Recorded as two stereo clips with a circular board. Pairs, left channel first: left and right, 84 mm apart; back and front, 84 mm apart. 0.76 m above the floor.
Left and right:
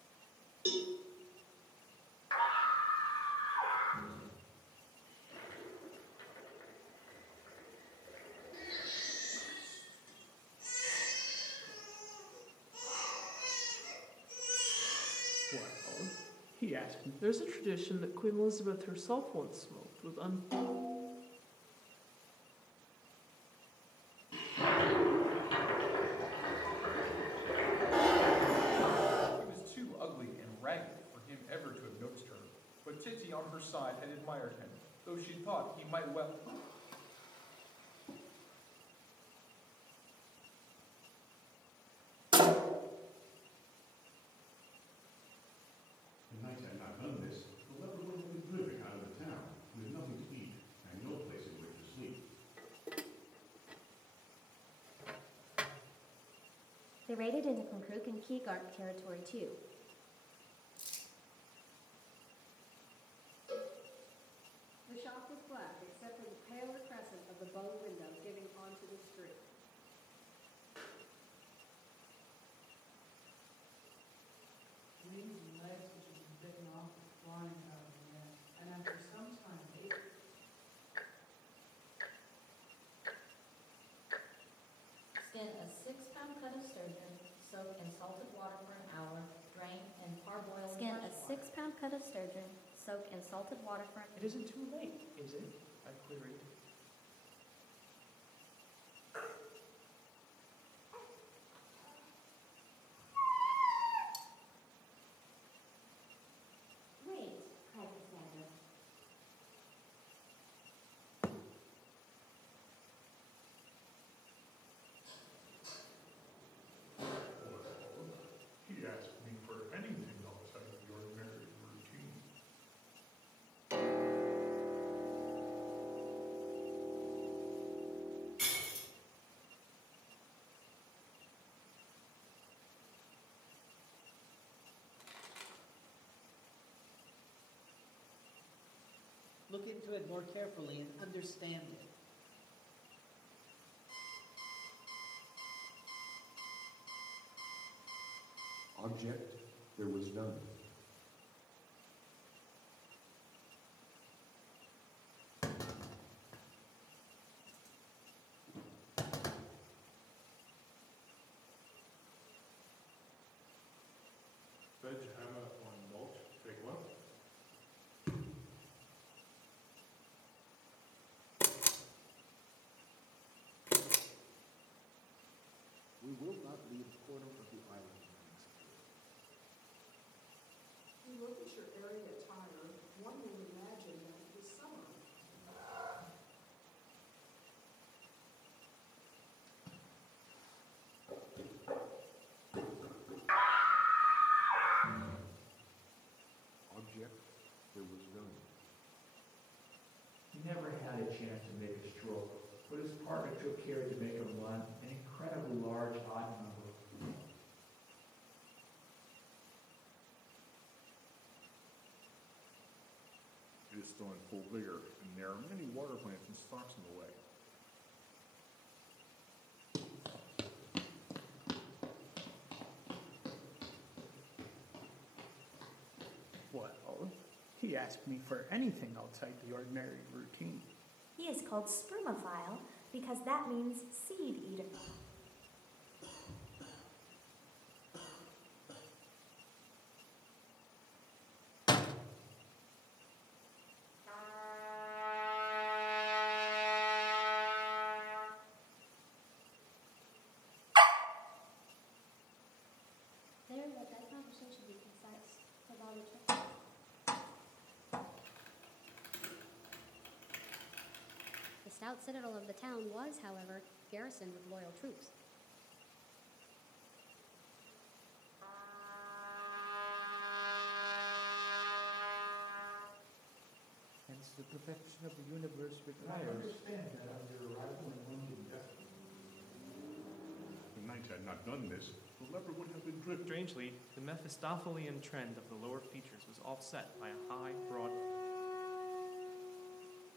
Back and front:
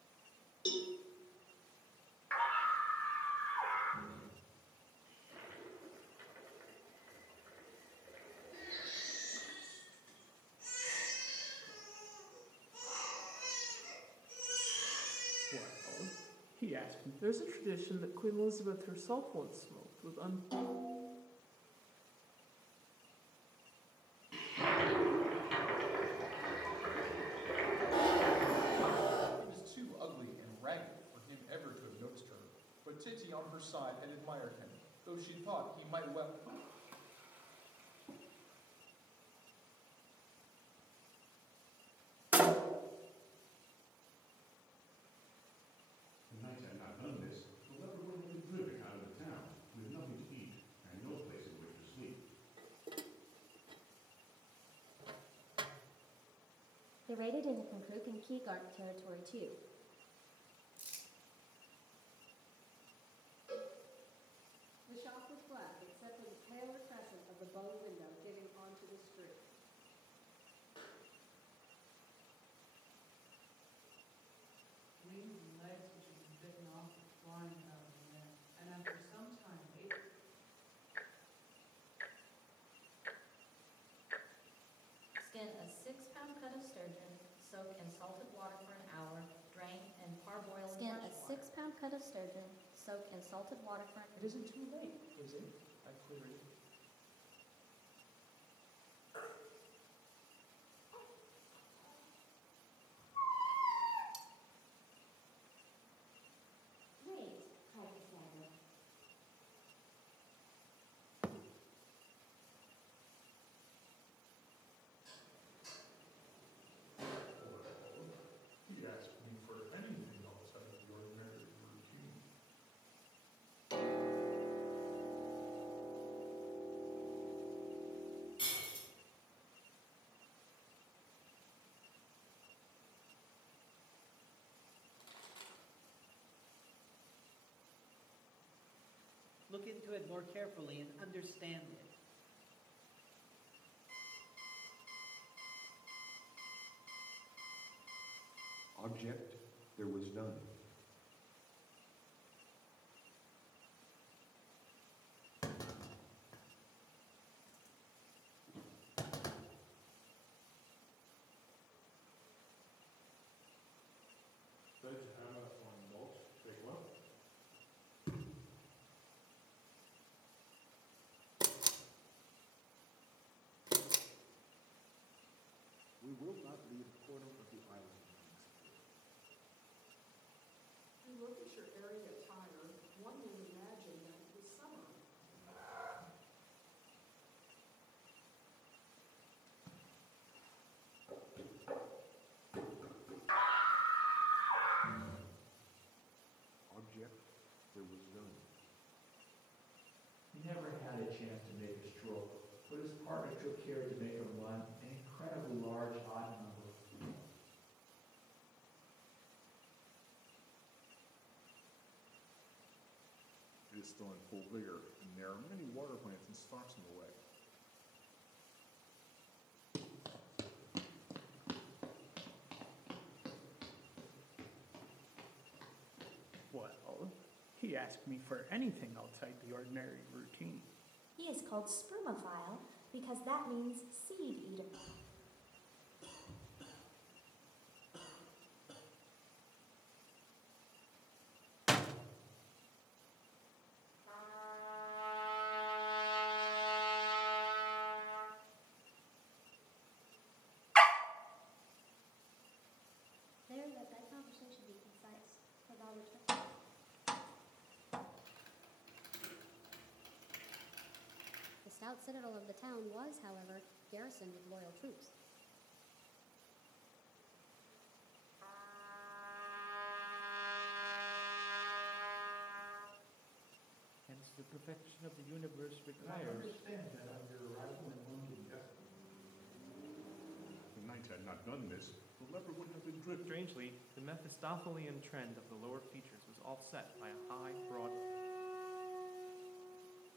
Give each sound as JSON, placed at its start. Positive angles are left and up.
{"t": 0.7, "sound": "a cowbell", "azimuth_deg": -155, "distance_m": 2.5}
{"t": 2.3, "sound": "a scream", "azimuth_deg": 105, "distance_m": 2.0}
{"t": 5.0, "sound": "a toilet flushing", "azimuth_deg": 60, "distance_m": 3.0}
{"t": 8.5, "sound": "a baby crying", "azimuth_deg": 105, "distance_m": 6.0}
{"t": 15.5, "sound": "a man speaking", "azimuth_deg": 35, "distance_m": 0.9}
{"t": 17.2, "sound": "a woman speaking", "azimuth_deg": -10, "distance_m": 0.9}
{"t": 20.5, "sound": "a snare drum", "azimuth_deg": 145, "distance_m": 3.5}
{"t": 24.3, "sound": "a toilet flushing", "azimuth_deg": 90, "distance_m": 4.5}
{"t": 27.9, "sound": "a zipper", "azimuth_deg": 170, "distance_m": 2.5}
{"t": 29.4, "sound": "a man speaking", "azimuth_deg": 25, "distance_m": 1.5}
{"t": 36.4, "sound": "a toilet flushing", "azimuth_deg": 65, "distance_m": 1.6}
{"t": 42.3, "sound": "a door slam", "azimuth_deg": -70, "distance_m": 1.2}
{"t": 46.3, "sound": "a man speaking", "azimuth_deg": 120, "distance_m": 3.5}
{"t": 52.6, "sound": "dishes clattering", "azimuth_deg": -15, "distance_m": 0.6}
{"t": 57.1, "sound": "a woman speaking", "azimuth_deg": 15, "distance_m": 0.9}
{"t": 60.8, "sound": "crumpling", "azimuth_deg": 65, "distance_m": 2.5}
{"t": 63.5, "sound": "a cowbell", "azimuth_deg": 75, "distance_m": 5.0}
{"t": 64.9, "sound": "a woman speaking", "azimuth_deg": 30, "distance_m": 1.3}
{"t": 70.8, "sound": "a pop", "azimuth_deg": 180, "distance_m": 2.5}
{"t": 75.0, "sound": "a woman speaking", "azimuth_deg": 75, "distance_m": 5.0}
{"t": 78.8, "sound": "ticking", "azimuth_deg": 115, "distance_m": 0.6}
{"t": 85.2, "sound": "a woman speaking", "azimuth_deg": 90, "distance_m": 3.0}
{"t": 90.7, "sound": "a woman speaking", "azimuth_deg": 30, "distance_m": 1.1}
{"t": 94.2, "sound": "a woman speaking", "azimuth_deg": -10, "distance_m": 1.4}
{"t": 99.1, "sound": "a baby crying", "azimuth_deg": 170, "distance_m": 2.5}
{"t": 104.1, "sound": "cutlery clinking", "azimuth_deg": -80, "distance_m": 1.5}
{"t": 107.0, "sound": "a woman speaking", "azimuth_deg": 145, "distance_m": 2.5}
{"t": 111.2, "sound": "a thud", "azimuth_deg": 55, "distance_m": 0.5}
{"t": 115.0, "sound": "dishes clattering", "azimuth_deg": 90, "distance_m": 4.5}
{"t": 117.4, "sound": "a man speaking", "azimuth_deg": 165, "distance_m": 3.5}
{"t": 123.7, "sound": "a piano", "azimuth_deg": -150, "distance_m": 1.7}
{"t": 128.4, "sound": "breaking glass", "azimuth_deg": 180, "distance_m": 4.5}
{"t": 135.0, "sound": "a pop", "azimuth_deg": -175, "distance_m": 3.5}
{"t": 139.5, "sound": "a man speaking", "azimuth_deg": 70, "distance_m": 1.1}
{"t": 143.9, "sound": "an alarm clock", "azimuth_deg": 105, "distance_m": 2.0}
{"t": 148.8, "sound": "a man speaking", "azimuth_deg": -110, "distance_m": 1.5}
{"t": 155.4, "sound": "a clunk", "azimuth_deg": 135, "distance_m": 0.9}
{"t": 158.5, "sound": "a drawer", "azimuth_deg": 95, "distance_m": 4.5}
{"t": 164.8, "sound": "hammering", "azimuth_deg": 175, "distance_m": 3.0}
{"t": 171.4, "sound": "a camera shutter", "azimuth_deg": 25, "distance_m": 0.7}
{"t": 176.0, "sound": "a man speaking", "azimuth_deg": -50, "distance_m": 1.1}
{"t": 181.0, "sound": "a woman speaking", "azimuth_deg": 70, "distance_m": 3.0}
{"t": 185.2, "sound": "a cat meowing", "azimuth_deg": -65, "distance_m": 1.2}
{"t": 189.5, "sound": "a splash", "azimuth_deg": 125, "distance_m": 2.0}
{"t": 191.1, "sound": "knocking", "azimuth_deg": 70, "distance_m": 5.5}
{"t": 193.3, "sound": "a scream", "azimuth_deg": 160, "distance_m": 4.0}
{"t": 196.7, "sound": "a man speaking", "azimuth_deg": 135, "distance_m": 0.8}
{"t": 200.3, "sound": "a man speaking", "azimuth_deg": 110, "distance_m": 4.5}
{"t": 206.9, "sound": "a drawer", "azimuth_deg": 75, "distance_m": 4.5}
{"t": 213.7, "sound": "a man speaking", "azimuth_deg": -150, "distance_m": 0.7}
{"t": 219.8, "sound": "running footsteps", "azimuth_deg": -55, "distance_m": 1.4}
{"t": 226.5, "sound": "a man speaking", "azimuth_deg": -55, "distance_m": 0.6}
{"t": 231.2, "sound": "a woman speaking", "azimuth_deg": -25, "distance_m": 1.2}
{"t": 234.7, "sound": "a cough", "azimuth_deg": 80, "distance_m": 1.3}
{"t": 241.7, "sound": "a door slam", "azimuth_deg": 85, "distance_m": 0.6}
{"t": 244.1, "sound": "a trumpet", "azimuth_deg": 160, "distance_m": 3.5}
{"t": 250.8, "sound": "a dog barking", "azimuth_deg": -105, "distance_m": 0.5}
{"t": 253.5, "sound": "a woman speaking", "azimuth_deg": 75, "distance_m": 1.1}
{"t": 256.3, "sound": "tapping", "azimuth_deg": 85, "distance_m": 0.8}
{"t": 258.2, "sound": "typing on a keyboard", "azimuth_deg": 35, "distance_m": 1.9}
{"t": 261.6, "sound": "a woman speaking", "azimuth_deg": -10, "distance_m": 0.6}
{"t": 268.4, "sound": "a trumpet", "azimuth_deg": -60, "distance_m": 1.2}
{"t": 274.1, "sound": "a man speaking", "azimuth_deg": -115, "distance_m": 0.6}
{"t": 276.0, "sound": "a man speaking", "azimuth_deg": 70, "distance_m": 3.5}
{"t": 278.8, "sound": "a microwave", "azimuth_deg": 100, "distance_m": 5.0}
{"t": 280.8, "sound": "a man speaking", "azimuth_deg": 145, "distance_m": 1.2}
{"t": 283.3, "sound": "a man speaking", "azimuth_deg": 0, "distance_m": 0.7}
{"t": 286.9, "sound": "a flute", "azimuth_deg": 75, "distance_m": 5.5}